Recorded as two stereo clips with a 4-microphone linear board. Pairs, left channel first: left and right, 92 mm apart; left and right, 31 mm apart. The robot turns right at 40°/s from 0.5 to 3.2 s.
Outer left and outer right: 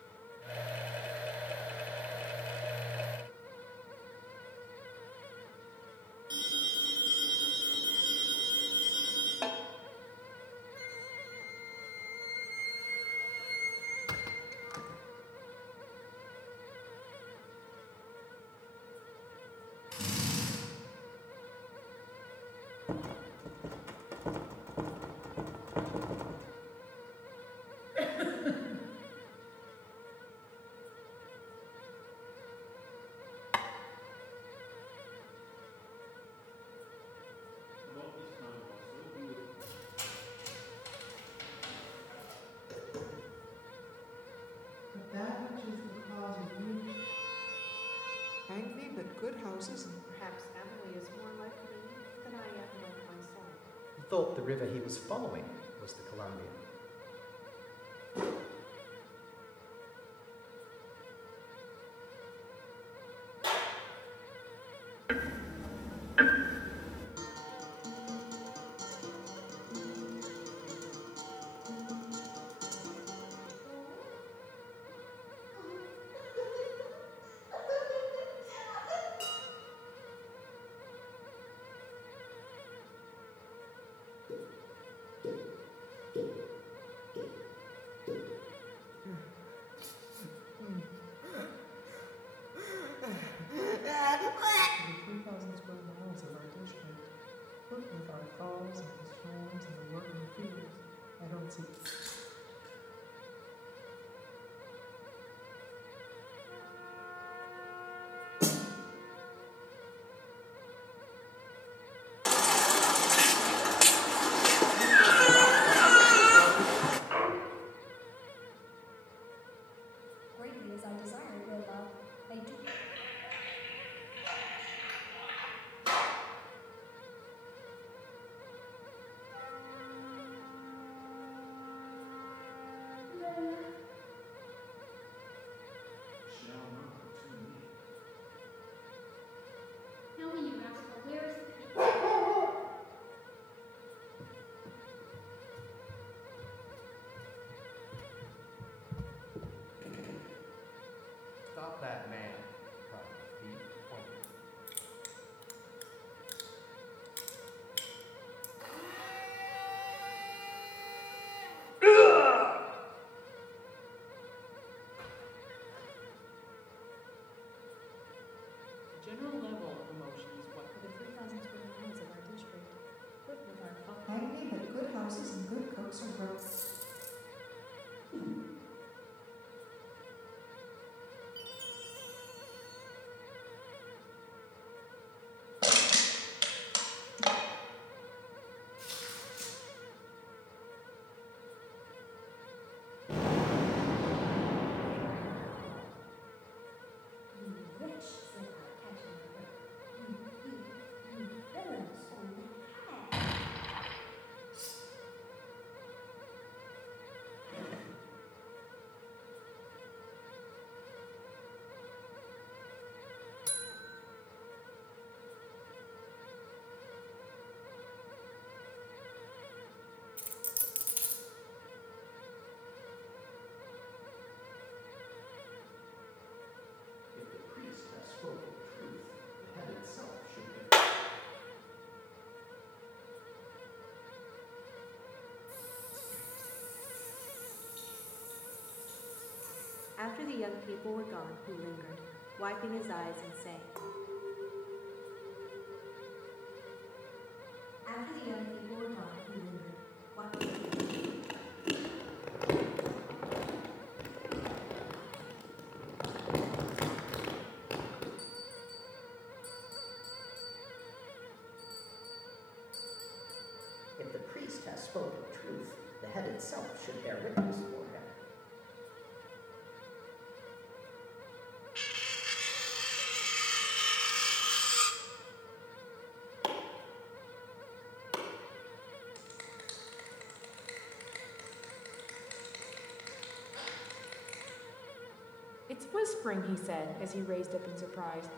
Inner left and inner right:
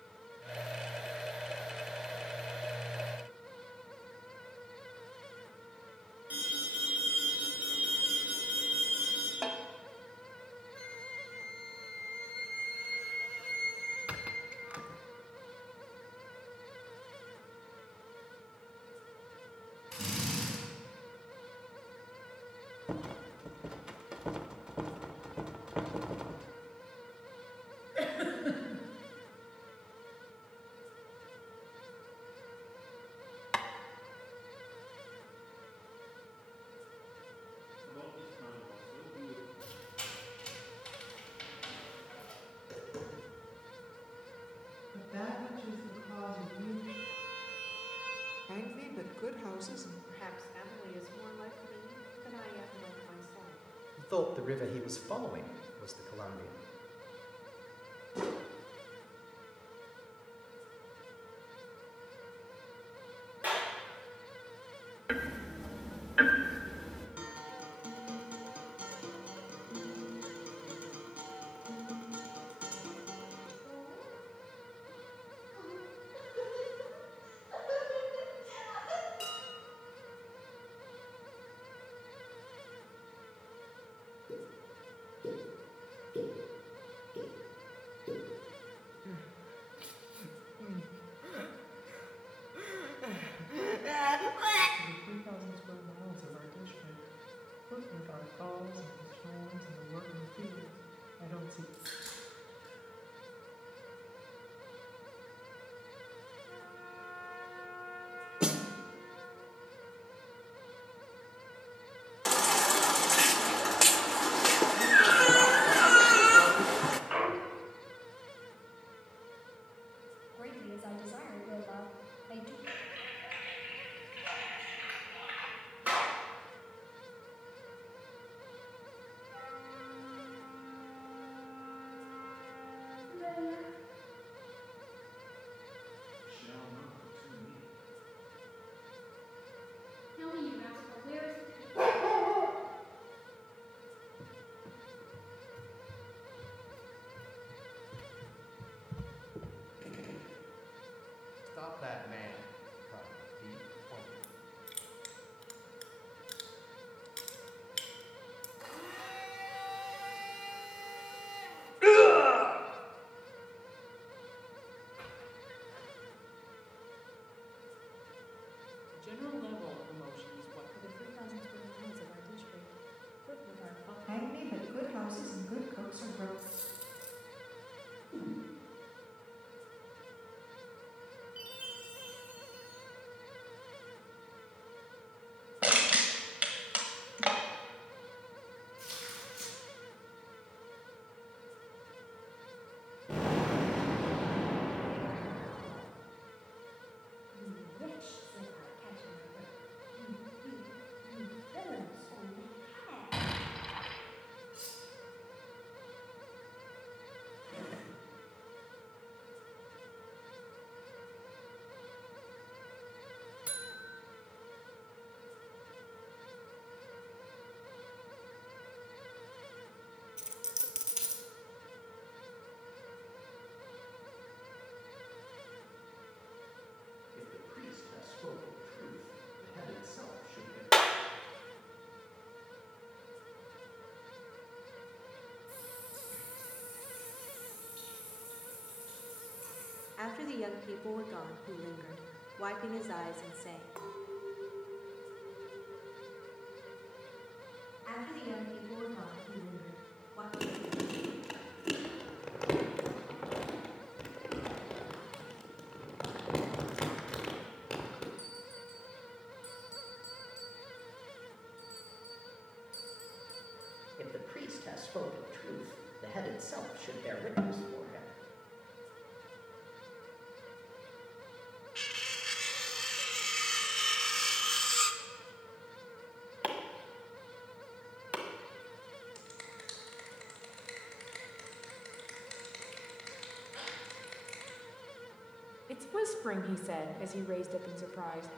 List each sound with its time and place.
6.3 s an alarm: 65° right (ahead or behind), 4 m
9.4 s a snare drum: 5° right (ahead or behind), 0.9 m
10.8 s a flute: 25° left (ahead or behind), 1.8 m
14.1 s a squeak: 50° right (ahead or behind), 0.6 m
19.9 s a drill: 5° left (ahead or behind), 3.5 m
22.9 s a rattle: 30° right (ahead or behind), 0.6 m
27.9 s a giggle: 15° right (ahead or behind), 2 m
33.5 s tapping: 20° left (ahead or behind), 0.6 m
37.9 s a man speaking: 65° right (ahead or behind), 3 m
39.6 s a squeak: 30° left (ahead or behind), 1.6 m
42.5 s tapping: centre (ahead or behind), 4 m
44.9 s a woman speaking: 70° right (ahead or behind), 4 m
46.9 s a violin: 70° right (ahead or behind), 2.5 m
48.5 s a woman speaking: centre (ahead or behind), 0.9 m
50.0 s a woman speaking: 20° left (ahead or behind), 1.3 m
54.0 s a man speaking: 15° left (ahead or behind), 1.2 m
58.1 s a whoosh: 20° right (ahead or behind), 0.8 m
63.4 s a clap: 70° right (ahead or behind), 6.5 m
65.1 s ticking: 5° right (ahead or behind), 1.1 m
67.2 s a guitar: 55° right (ahead or behind), 0.8 m
73.7 s laughter: 40° left (ahead or behind), 5 m
79.2 s dishes clattering: 15° right (ahead or behind), 6.5 m
84.3 s a pop: 75° right (ahead or behind), 5.5 m
89.0 s crying: 45° right (ahead or behind), 0.7 m
94.8 s a woman speaking: 55° right (ahead or behind), 1.6 m
101.7 s a crack: 10° right (ahead or behind), 6 m
106.5 s a trumpet: 50° right (ahead or behind), 3 m
108.4 s a snare drum: 35° right (ahead or behind), 0.6 m
112.2 s a baby crying: 5° left (ahead or behind), 0.5 m
117.1 s a clunk: 30° right (ahead or behind), 0.6 m
120.4 s a woman speaking: 40° left (ahead or behind), 2.5 m
122.6 s typing on a keyboard: 80° right, 4.5 m
129.3 s a flute: 55° right (ahead or behind), 2.5 m
133.1 s a child speaking: 45° right (ahead or behind), 4.5 m
136.2 s a man speaking: 55° right (ahead or behind), 3 m
140.2 s a woman speaking: 5° right (ahead or behind), 6 m
141.8 s a dog barking: 20° right (ahead or behind), 5.5 m
144.2 s a cupboard door: 50° right (ahead or behind), 0.7 m
149.8 s a gunshot: 25° left (ahead or behind), 1.2 m
151.5 s a man speaking: 20° left (ahead or behind), 1.3 m
154.2 s crushing: 25° left (ahead or behind), 0.9 m
158.6 s a blender: 15° right (ahead or behind), 1.2 m
161.8 s a scream: 20° left (ahead or behind), 1.1 m
165.0 s a squeak: 40° right (ahead or behind), 6.5 m
168.9 s a woman speaking: 10° right (ahead or behind), 1.3 m
170.8 s a woman speaking: centre (ahead or behind), 1.3 m
174.1 s a woman speaking: 55° right (ahead or behind), 1.7 m
176.4 s a dropped coin: 40° right (ahead or behind), 1.6 m
178.1 s a whoosh: 10° left (ahead or behind), 5.5 m
181.4 s a chime: 55° right (ahead or behind), 1.6 m
185.6 s crushing: 65° right (ahead or behind), 1.2 m
188.8 s tearing paper: 5° right (ahead or behind), 5.5 m
193.1 s an explosion: 5° left (ahead or behind), 5 m
197.3 s a woman speaking: 35° left (ahead or behind), 1.4 m
203.1 s an explosion: 10° left (ahead or behind), 1.2 m
204.5 s cutlery clinking: 55° right (ahead or behind), 3 m
207.4 s a drawer: 10° right (ahead or behind), 0.8 m
213.5 s a buzzer: 50° right (ahead or behind), 0.6 m
220.2 s a dropped coin: 20° right (ahead or behind), 0.8 m
227.2 s a man speaking: 20° right (ahead or behind), 3.5 m
230.7 s a clap: 10° left (ahead or behind), 1.0 m
235.5 s a running tap: 15° right (ahead or behind), 6 m
240.0 s a woman speaking: 20° left (ahead or behind), 0.8 m
243.8 s a clink: 40° right (ahead or behind), 1.0 m
247.8 s a woman speaking: 30° left (ahead or behind), 3.5 m
250.3 s chewing: 10° right (ahead or behind), 1.4 m
251.8 s crumpling: 20° left (ahead or behind), 1.4 m
258.2 s a bell: 20° right (ahead or behind), 3 m
264.0 s a man speaking: 30° right (ahead or behind), 1.6 m
267.4 s a guitar: 40° right (ahead or behind), 1.0 m
271.8 s cutlery clinking: 10° left (ahead or behind), 0.6 m
276.4 s chopping: 70° right (ahead or behind), 1.2 m
279.1 s a finger snap: 20° left (ahead or behind), 1.8 m
283.5 s a gasp: 55° right (ahead or behind), 3 m
285.7 s a woman speaking: 5° right (ahead or behind), 0.9 m